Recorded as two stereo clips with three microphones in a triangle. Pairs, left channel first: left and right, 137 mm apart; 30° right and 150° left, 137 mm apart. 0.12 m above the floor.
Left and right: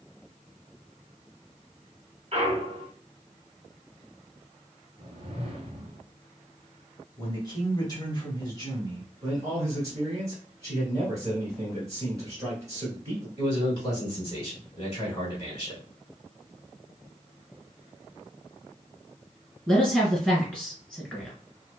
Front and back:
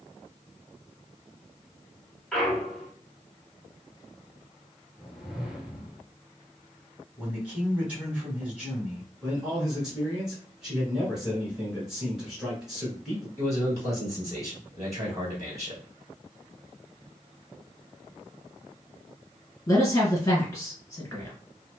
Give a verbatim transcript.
When the king returned from his journey... But in all his experience, she had never said anything that seemed to strike so deeply. It was an unpleasant sensation, and I tried hard to banish it. Let us have the facts, said Graham.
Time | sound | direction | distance
2.3 | a clunk | 115° right | 0.9 m
5.0 | a whoosh | 125° right | 0.6 m
7.2 | a man speaking | 80° left | 1.4 m
9.2 | a man speaking | 125° right | 1.5 m
13.4 | a man speaking | 115° left | 1.3 m
19.7 | a man speaking | 5° left | 1.9 m